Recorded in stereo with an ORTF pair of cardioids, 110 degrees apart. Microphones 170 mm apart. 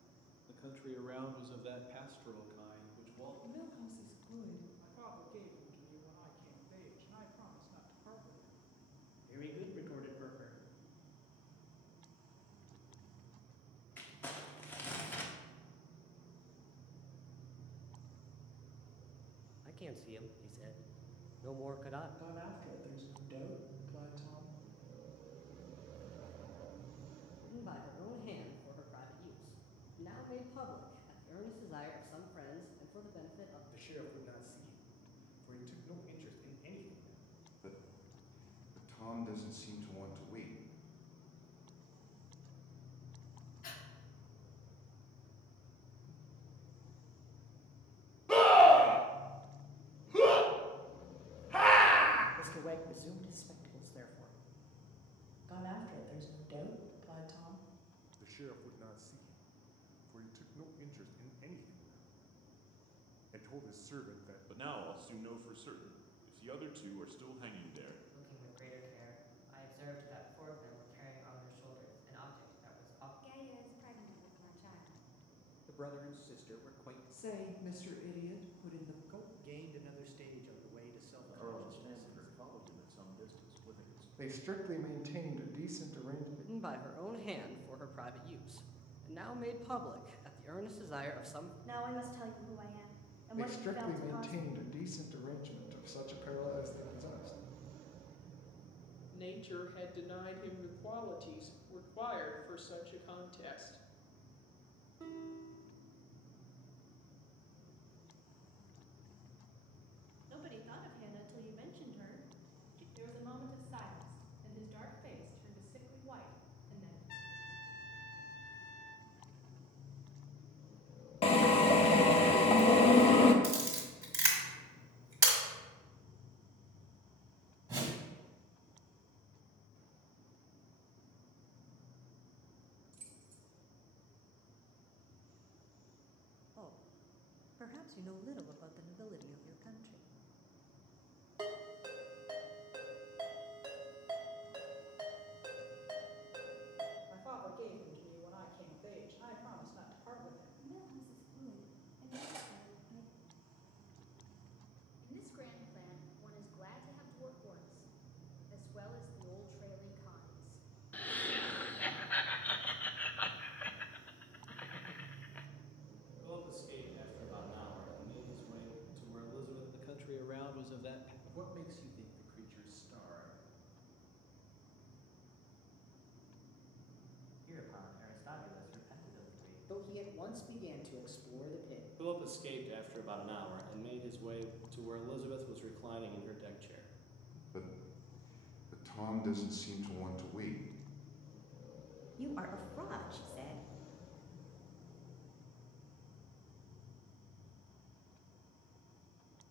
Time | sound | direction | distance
0.5 | a man speaking | 25° left | 0.8 m
3.4 | a woman speaking | 60° left | 1.4 m
4.8 | a woman speaking | 70° right | 1.0 m
9.3 | a man speaking | 65° left | 1.2 m
14.0 | crumpling | 10° left | 1.0 m
19.6 | a man speaking | 5° right | 0.6 m
22.2 | a woman speaking | 20° right | 1.3 m
27.4 | a man speaking | 55° left | 0.6 m
33.7 | a man speaking | 55° left | 1.3 m
37.6 | a man speaking | 15° left | 1.0 m
43.6 | breathing | 55° left | 1.1 m
48.3 | a scream | 5° left | 1.3 m
52.4 | a man speaking | 10° left | 0.8 m
55.5 | a woman speaking | 25° right | 1.9 m
58.2 | a man speaking | 20° right | 0.6 m
64.5 | a man speaking | 30° right | 0.8 m
68.1 | a man speaking | 15° right | 1.9 m
73.2 | a woman speaking | 45° left | 1.2 m
75.7 | a man speaking | 15° left | 0.5 m
77.1 | a woman speaking | 60° left | 0.7 m
79.1 | a man speaking | 60° right | 1.0 m
81.3 | a man speaking | 25° right | 1.2 m
84.2 | a man speaking | 15° right | 1.0 m
86.4 | a man speaking | 5° right | 0.6 m
91.7 | a woman speaking | 15° right | 1.4 m
93.4 | a man speaking | 65° left | 0.8 m
99.1 | a woman speaking | 35° left | 1.0 m
105.0 | a guitar | 20° right | 1.6 m
110.3 | a woman speaking | 50° right | 0.9 m
113.0 | a woman speaking | 40° right | 1.6 m
117.1 | a trumpet | 65° left | 0.7 m
121.2 | a drill | 35° left | 0.8 m
123.4 | a camera shutter | 15° right | 1.8 m
127.7 | a whoosh | 20° right | 2.0 m
132.9 | keys jangling | 60° right | 1.1 m
136.6 | a woman speaking | 15° right | 0.6 m
141.4 | a ringtone | 30° right | 1.6 m
147.1 | a woman speaking | 20° right | 1.7 m
150.6 | a woman speaking | 30° right | 1.1 m
152.1 | cutlery clinking | 40° right | 1.6 m
155.0 | a woman speaking | 15° left | 1.2 m
160.9 | laughter | 10° left | 0.6 m
166.2 | a man speaking | 25° right | 1.9 m
169.7 | a man speaking | 50° left | 0.6 m
171.2 | a man speaking | 70° right | 1.6 m
177.5 | a man speaking | 25° right | 2.0 m
179.7 | a man speaking | 25° left | 1.0 m
182.0 | a man speaking | 35° right | 0.9 m
187.5 | a man speaking | 20° left | 1.1 m
192.2 | a woman speaking | straight ahead | 0.7 m